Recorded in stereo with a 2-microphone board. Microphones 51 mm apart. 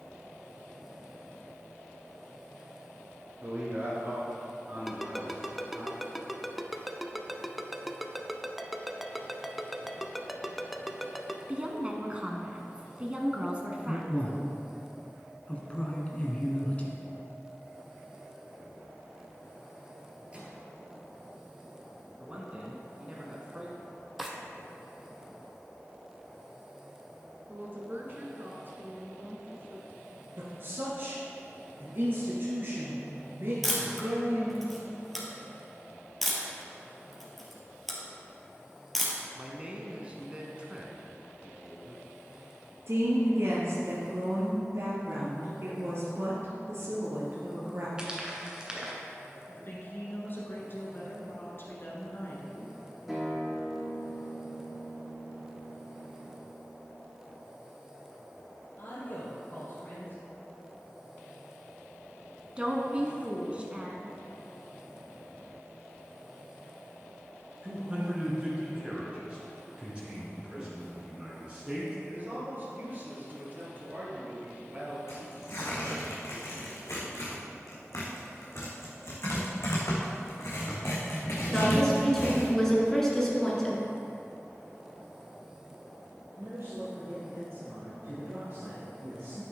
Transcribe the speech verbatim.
The young men were comrades, the young girls were friends. One of pride and humility. For one thing, he never got frightened. Well, the virtue thoughts were but such an institution makes very Seen against that broad background, it was but the silhouette of a crowd. I think he knows a great deal better than what ought to be done than I do. Adios, false friends. Don't be foolish, Anne. two hundred fifty carriages contain the President of the United States. It is almost useless to attempt to argue with you about Douglas Peter was at first disappointed. Nurse looked at his arm to the drop side with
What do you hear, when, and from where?
3.4 s a man speaking: 40° right (ahead or behind), 2 m
4.9 s a ringtone: centre (ahead or behind), 0.6 m
11.5 s a woman speaking: 20° right (ahead or behind), 1.1 m
13.9 s a man speaking: 30° left (ahead or behind), 1.8 m
20.3 s a microwave: 25° right (ahead or behind), 2 m
22.2 s a man speaking: 25° right (ahead or behind), 1.5 m
24.2 s a drawer: 5° right (ahead or behind), 1.2 m
27.5 s a woman speaking: 45° right (ahead or behind), 1.8 m
30.4 s a man speaking: 50° right (ahead or behind), 2 m
33.6 s a camera shutter: centre (ahead or behind), 2 m
39.4 s a man speaking: 25° right (ahead or behind), 1.2 m
42.9 s a woman speaking: 55° right (ahead or behind), 2.5 m
48.0 s frying: 20° right (ahead or behind), 1.7 m
49.5 s a woman speaking: 45° left (ahead or behind), 2 m
53.1 s a guitar: 5° right (ahead or behind), 3 m
58.8 s a man speaking: 50° left (ahead or behind), 3 m
62.6 s a woman speaking: 20° right (ahead or behind), 1.2 m
67.6 s a man speaking: 20° right (ahead or behind), 2 m
72.0 s a man speaking: 40° right (ahead or behind), 3 m
75.1 s tearing paper: 60° left (ahead or behind), 2.5 m
81.5 s a woman speaking: 10° left (ahead or behind), 2 m
86.4 s a man speaking: 55° right (ahead or behind), 3 m